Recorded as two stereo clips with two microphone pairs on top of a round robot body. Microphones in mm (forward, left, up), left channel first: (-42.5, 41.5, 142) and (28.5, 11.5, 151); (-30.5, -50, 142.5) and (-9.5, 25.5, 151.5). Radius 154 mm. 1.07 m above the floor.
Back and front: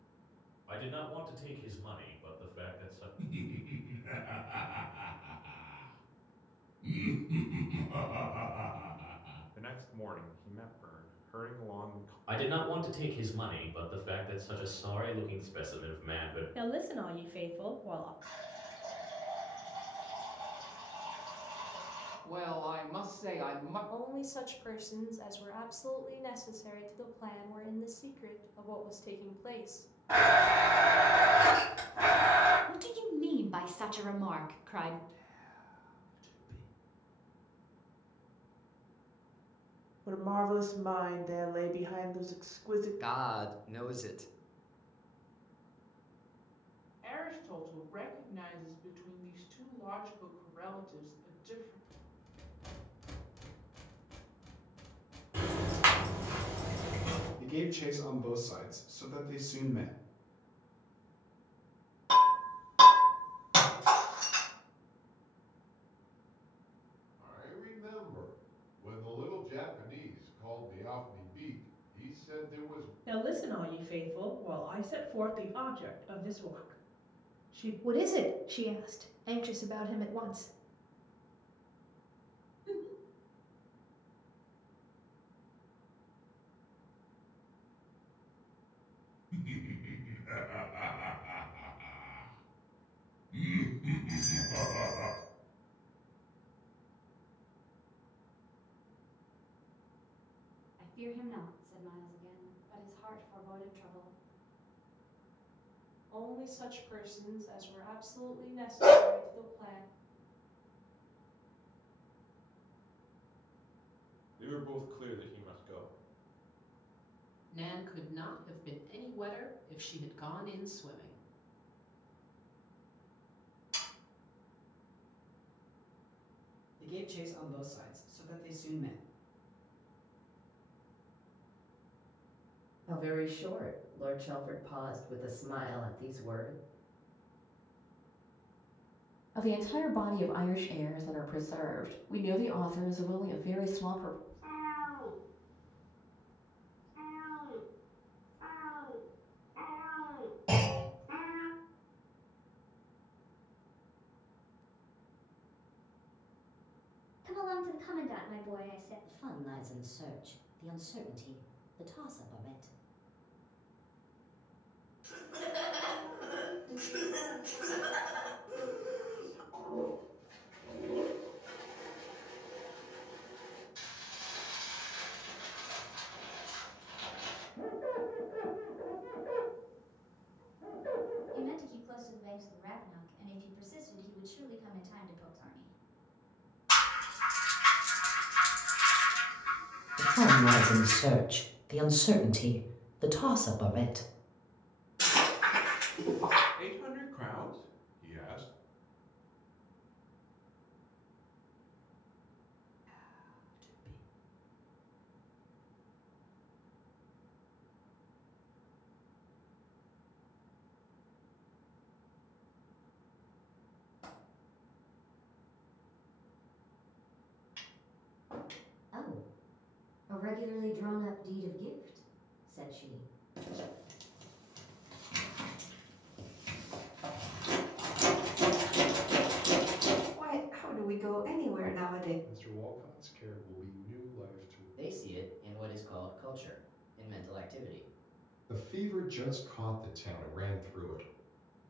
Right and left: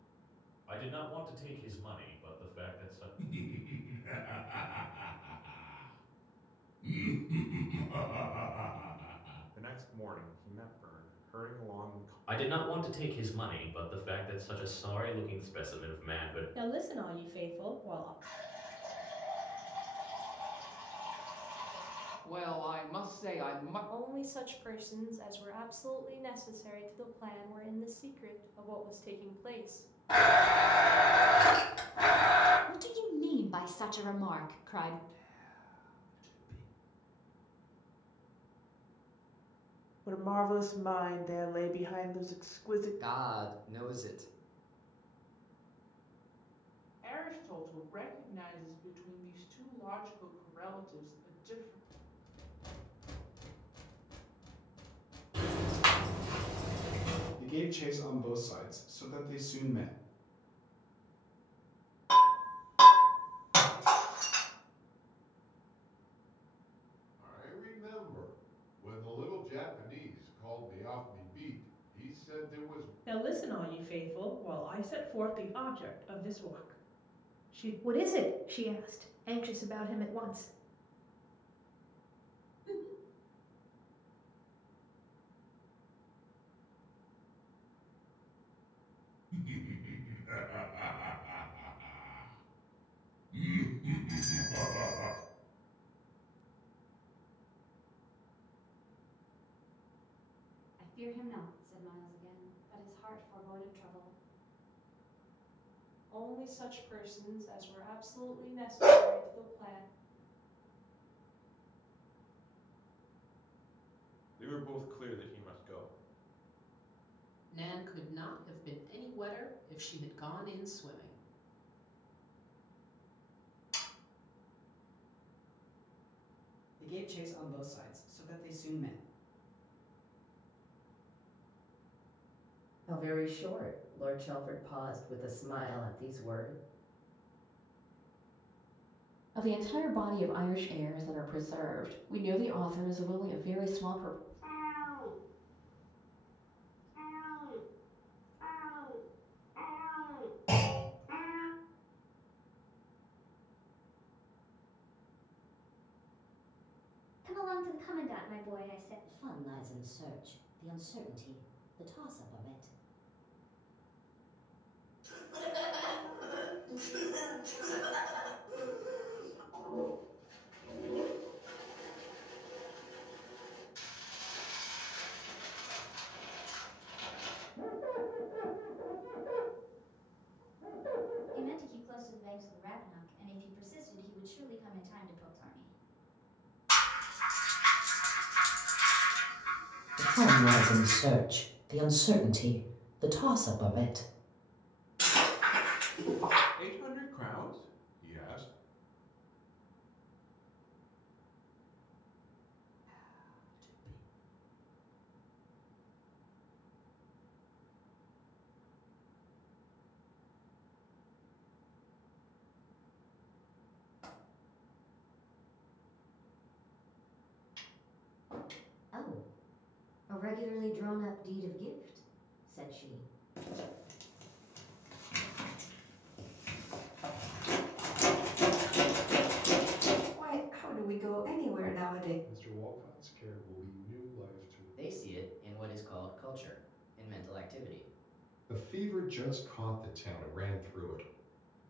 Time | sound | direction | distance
0.7 | a man speaking | 5° left | 1.2 m
3.2 | laughter | 50° right | 0.7 m
9.6 | a man speaking | 110° left | 0.6 m
12.3 | a man speaking | 40° right | 1.1 m
16.6 | a woman speaking | 50° left | 0.5 m
18.2 | a running tap | 5° left | 1.5 m
22.2 | a woman speaking | 60° right | 0.7 m
23.9 | a woman speaking | 140° left | 0.6 m
30.1 | a blender | 80° right | 0.8 m
32.7 | a woman speaking | 100° right | 0.5 m
35.1 | whispering | 20° left | 0.9 m
40.1 | a woman speaking | 70° right | 0.5 m
43.0 | a man speaking | 80° left | 0.5 m
47.0 | a woman speaking | 125° right | 0.8 m
51.9 | a rattle | 115° right | 0.6 m
55.3 | ticking | 40° left | 0.8 m
57.4 | a man speaking | 75° right | 0.8 m
62.1 | breaking glass | 35° right | 0.7 m
67.2 | a man speaking | 55° right | 1.0 m
73.1 | a woman speaking | 35° right | 1.0 m
77.8 | a woman speaking | 5° left | 0.5 m
82.7 | a giggle | 5° right | 1.5 m
89.3 | laughter | 75° left | 1.0 m
94.1 | a doorbell | 5° right | 1.7 m
100.8 | a woman speaking | 20° left | 1.2 m
106.1 | a woman speaking | 10° left | 1.3 m
108.8 | a dog barking | 175° left | 0.6 m
114.4 | a man speaking | 30° right | 0.5 m
117.5 | a woman speaking | 140° right | 0.7 m
123.7 | sawing | 60° right | 1.3 m
126.8 | a man speaking | 50° right | 1.2 m
132.9 | a woman speaking | 5° left | 0.9 m
139.3 | a woman speaking | 105° left | 0.7 m
144.3 | a cat meowing | 45° right | 0.8 m
150.5 | a clunk | 45° right | 0.7 m
157.2 | a woman speaking | 5° left | 1.5 m
159.1 | a woman speaking | 60° left | 1.0 m
165.0 | laughter | 50° left | 0.8 m
169.5 | a toilet flushing | 35° left | 1.1 m
173.8 | dishes clattering | 45° right | 1.2 m
177.6 | a squeak | 80° left | 1.4 m
181.3 | a woman speaking | 10° left | 1.5 m
186.7 | a rattle | 160° right | 0.6 m
190.0 | a woman speaking | 90° left | 0.8 m
195.0 | chewing | 10° right | 1.0 m
196.6 | a man speaking | 105° right | 0.7 m
202.9 | whispering | 55° left | 0.9 m
214.0 | a dropped coin | 145° left | 0.6 m
217.6 | tapping | 45° left | 1.0 m
218.9 | a woman speaking | 40° right | 0.8 m
223.4 | a zipper | 50° right | 0.6 m
230.2 | a woman speaking | 25° left | 0.9 m
232.2 | a man speaking | 60° left | 1.0 m
234.8 | a man speaking | 25° right | 0.7 m
238.5 | a man speaking | 5° right | 1.2 m